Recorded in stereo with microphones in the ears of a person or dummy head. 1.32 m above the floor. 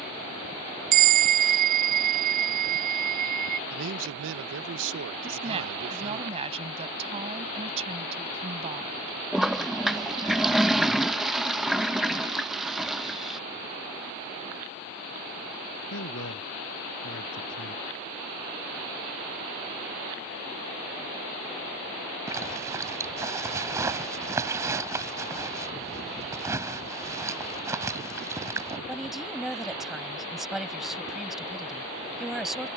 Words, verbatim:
The names of men of every sort. This man could not imagine that time and eternity combined. Farewell, cried the king. Bunny, do you know that at times, in spite of your supreme stupidity, you are a sort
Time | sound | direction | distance
0.9 | a bell | 40° right (ahead or behind) | ?
3.7 | a man speaking | 65° right (ahead or behind) | ?
5.2 | a woman speaking | 30° right (ahead or behind) | ?
9.3 | a toilet flushing | centre (ahead or behind) | ?
15.9 | a man speaking | 70° left (ahead or behind) | ?
22.3 | a zipper | 15° right (ahead or behind) | ?
28.9 | a woman speaking | centre (ahead or behind) | ?